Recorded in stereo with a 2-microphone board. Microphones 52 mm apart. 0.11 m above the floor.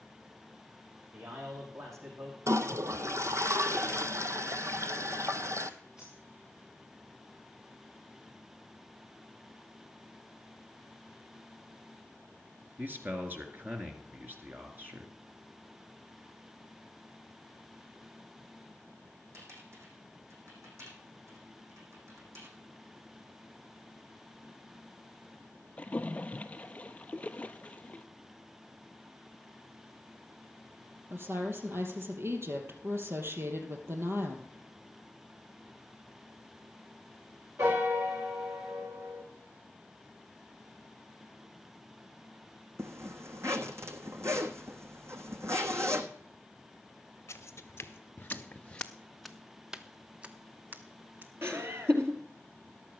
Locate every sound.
1.1 s a man speaking: 65° right (ahead or behind), 6 m; by 2.4 s 70° right (ahead or behind), 6 m
2.5 s a toilet flushing: 70° right (ahead or behind), 0.8 m
6.0 s a dropped coin: 15° right (ahead or behind), 5.5 m
12.8 s a man speaking: 40° right (ahead or behind), 2 m
19.3 s typing on a keyboard: 60° right (ahead or behind), 5 m
25.8 s a splash: 30° left (ahead or behind), 0.6 m
31.1 s a woman speaking: 50° right (ahead or behind), 2.5 m
37.6 s a piano: 55° right (ahead or behind), 4 m
42.8 s a zipper: 60° right (ahead or behind), 1.2 m
47.3 s footsteps: 60° left (ahead or behind), 1.5 m; by 51.3 s 40° right (ahead or behind), 1.8 m
51.4 s laughter: 55° right (ahead or behind), 2 m